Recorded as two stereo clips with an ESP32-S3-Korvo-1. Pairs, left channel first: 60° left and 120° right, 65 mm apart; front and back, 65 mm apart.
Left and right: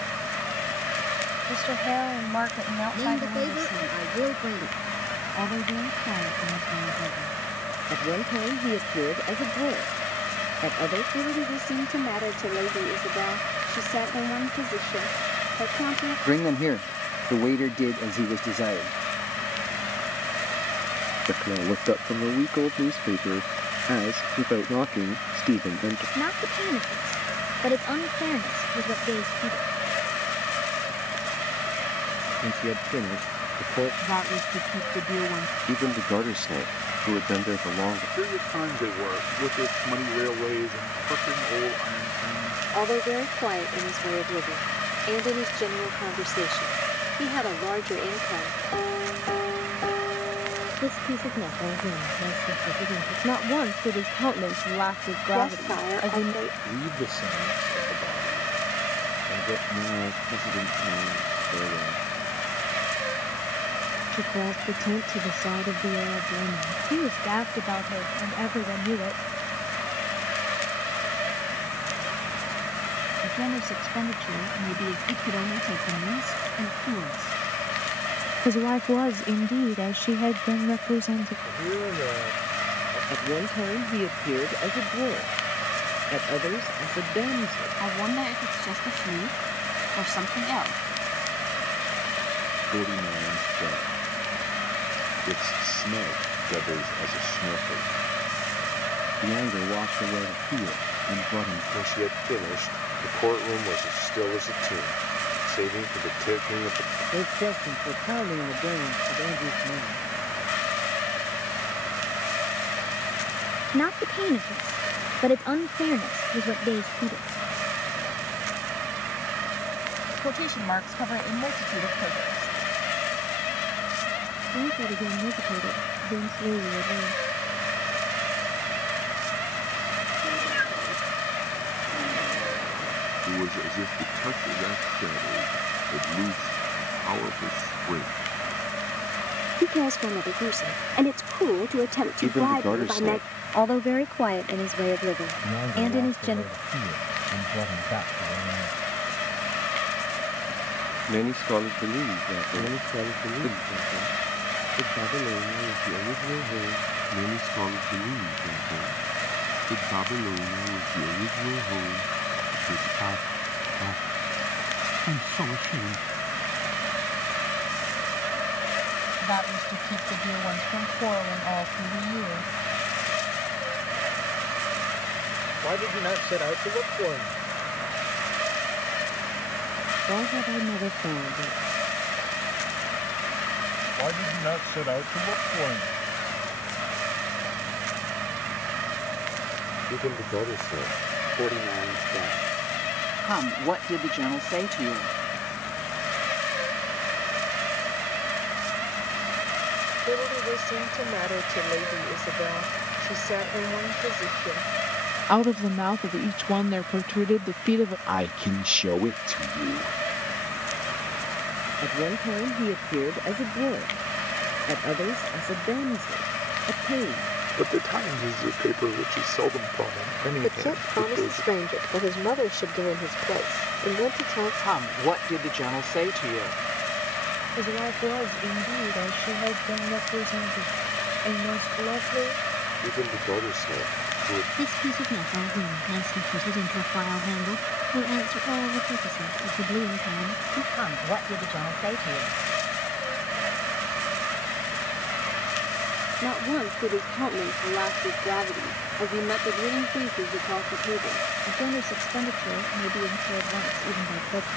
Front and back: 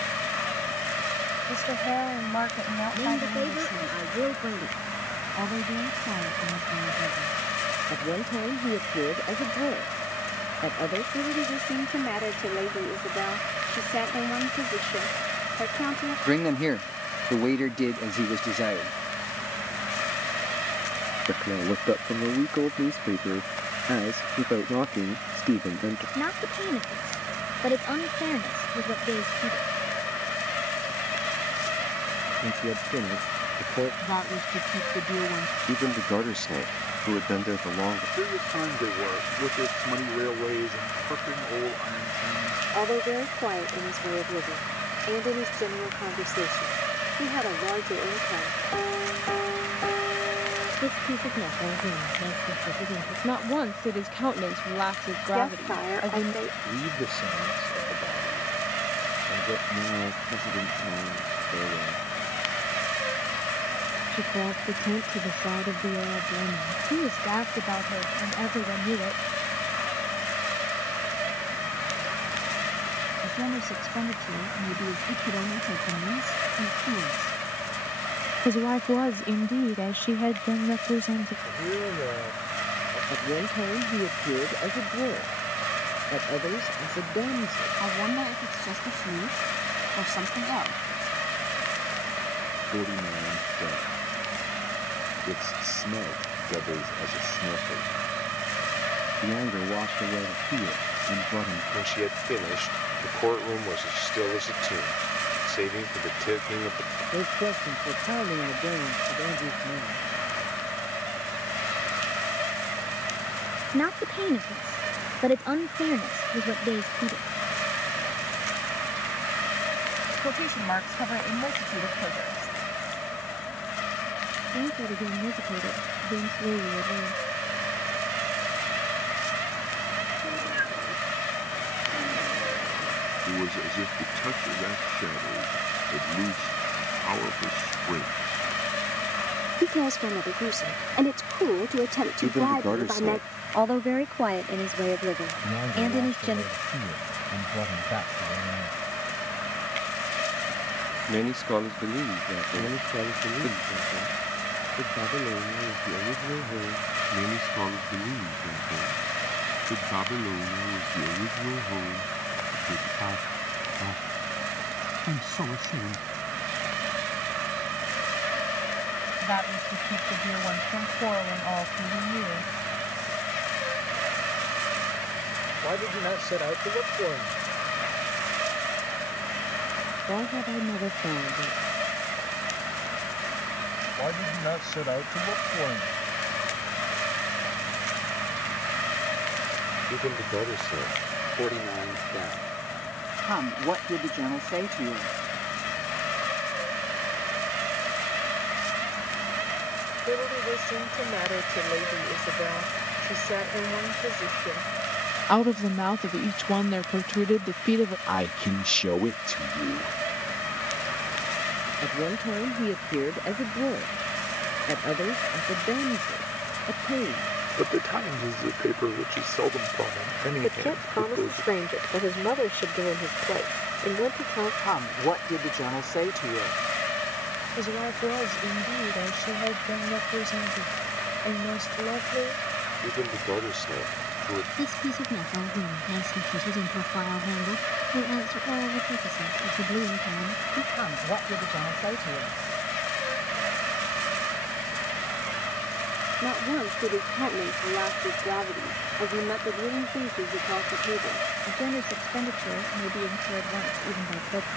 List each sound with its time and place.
1.5 s a woman speaking: 45° right; by 3.9 s 20° right
2.9 s a woman speaking: 125° right
5.3 s a woman speaking: 135° left
7.9 s a woman speaking: 25° left
11.1 s a woman speaking: 65° left
16.3 s a man speaking: 85° left
21.3 s a man speaking: 175° right
26.1 s a woman speaking: 15° left
32.4 s a man speaking: 145° left
34.0 s a woman speaking: 10° left
35.7 s a man speaking: 70° right
38.2 s a man speaking: 160° right
42.7 s a woman speaking: 150° left
48.7 s a piano: 70° left
50.8 s a woman speaking: 65° right
53.2 s a woman speaking: 105° left
55.3 s a woman speaking: 60° left
56.6 s a man speaking: 80° left
59.7 s a man speaking: 80° left
64.1 s a woman speaking: 110° right
66.9 s a woman speaking: 10° left
73.2 s a woman speaking: 165° left
75.1 s a woman speaking: 35° right
78.5 s a woman speaking: 35° left
81.5 s a man speaking: 45° left
83.1 s a woman speaking: 15° right
87.8 s a woman speaking: 155° left
92.7 s a man speaking: 140° left
99.2 s a man speaking: 75° right
101.7 s a man speaking: 90° left
107.1 s a man speaking: 155° right
113.7 s a woman speaking: 120° left
120.2 s a woman speaking: 40° left
124.5 s a woman speaking: 135° right
130.2 s a cat meowing: 135° left
133.3 s a man speaking: 90° right
139.6 s a woman speaking: 160° right
142.2 s a man speaking: 175° left
143.5 s a woman speaking: 115° left
145.4 s a man speaking: 85° left
151.1 s a man speaking: 85° left
152.5 s a man speaking: 90° right
157.1 s a man speaking: 100° right
163.0 s a man speaking: straight behind
169.2 s a woman speaking: 55° left
175.6 s a man speaking: straight behind
180.1 s a woman speaking: 85° right
184.0 s a man speaking: 10° left
189.9 s a man speaking: 100° left
191.3 s a man speaking: 30° left
193.2 s a woman speaking: 150° left
200.1 s a woman speaking: 140° right
205.3 s a woman speaking: 70° right
208.1 s a man speaking: 65° right
211.8 s a woman speaking: 70° right
217.6 s a man speaking: 140° right
220.4 s a woman speaking: 55° left
224.6 s a woman speaking: 15° right
227.6 s a woman speaking: 5° left
232.8 s a man speaking: 85° left
234.6 s a woman speaking: 15° right
240.7 s a woman speaking: 5° right
246.2 s a woman speaking: 140° left
251.5 s a woman speaking: 70° left